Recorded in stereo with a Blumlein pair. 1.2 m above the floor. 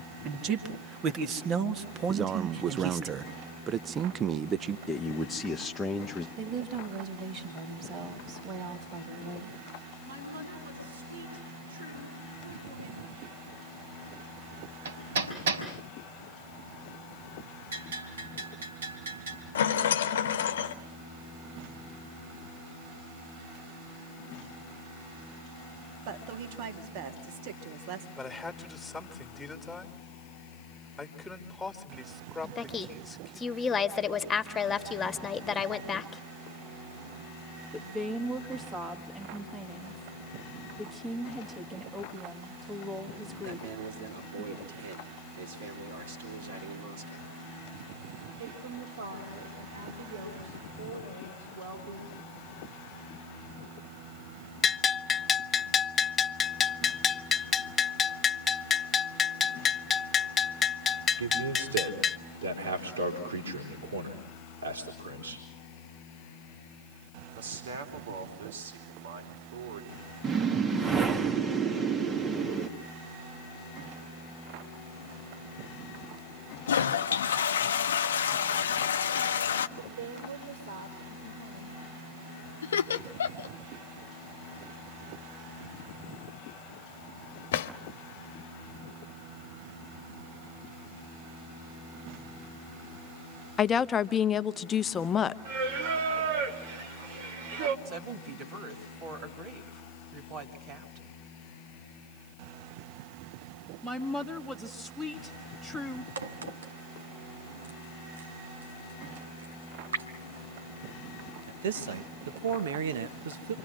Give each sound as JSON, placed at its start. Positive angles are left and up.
{"t": 0.2, "sound": "a man speaking", "azimuth_deg": -35, "distance_m": 1.8}
{"t": 2.1, "sound": "a man speaking", "azimuth_deg": -25, "distance_m": 0.6}
{"t": 4.9, "sound": "a man speaking", "azimuth_deg": 5, "distance_m": 1.0}
{"t": 6.4, "sound": "a woman speaking", "azimuth_deg": -40, "distance_m": 3.0}
{"t": 10.1, "sound": "a woman speaking", "azimuth_deg": -65, "distance_m": 4.0}
{"t": 14.8, "sound": "hammering", "azimuth_deg": -65, "distance_m": 3.5}
{"t": 17.7, "sound": "a bell", "azimuth_deg": -70, "distance_m": 3.0}
{"t": 19.6, "sound": "a rattle", "azimuth_deg": 60, "distance_m": 1.1}
{"t": 26.1, "sound": "a woman speaking", "azimuth_deg": -45, "distance_m": 2.0}
{"t": 28.2, "sound": "a man speaking", "azimuth_deg": 5, "distance_m": 2.5}
{"t": 32.4, "sound": "a woman speaking", "azimuth_deg": 15, "distance_m": 1.9}
{"t": 37.7, "sound": "a woman speaking", "azimuth_deg": -15, "distance_m": 2.0}
{"t": 43.4, "sound": "a man speaking", "azimuth_deg": -65, "distance_m": 3.0}
{"t": 48.4, "sound": "a woman speaking", "azimuth_deg": -60, "distance_m": 3.5}
{"t": 54.6, "sound": "a bell", "azimuth_deg": 20, "distance_m": 0.5}
{"t": 61.2, "sound": "a man speaking", "azimuth_deg": -70, "distance_m": 3.5}
{"t": 67.3, "sound": "a man speaking", "azimuth_deg": -60, "distance_m": 3.0}
{"t": 70.2, "sound": "a whoosh", "azimuth_deg": -20, "distance_m": 1.6}
{"t": 76.7, "sound": "a toilet flushing", "azimuth_deg": 65, "distance_m": 0.7}
{"t": 79.8, "sound": "a woman speaking", "azimuth_deg": -65, "distance_m": 3.5}
{"t": 82.6, "sound": "laughter", "azimuth_deg": 65, "distance_m": 0.9}
{"t": 87.5, "sound": "a drawer", "azimuth_deg": 60, "distance_m": 1.2}
{"t": 93.6, "sound": "a woman speaking", "azimuth_deg": 20, "distance_m": 0.8}
{"t": 95.5, "sound": "singing", "azimuth_deg": -55, "distance_m": 1.8}
{"t": 97.8, "sound": "a woman speaking", "azimuth_deg": -40, "distance_m": 2.5}
{"t": 103.8, "sound": "a woman speaking", "azimuth_deg": -15, "distance_m": 2.5}
{"t": 106.2, "sound": "a crack", "azimuth_deg": -70, "distance_m": 1.5}
{"t": 111.5, "sound": "a man speaking", "azimuth_deg": -60, "distance_m": 1.3}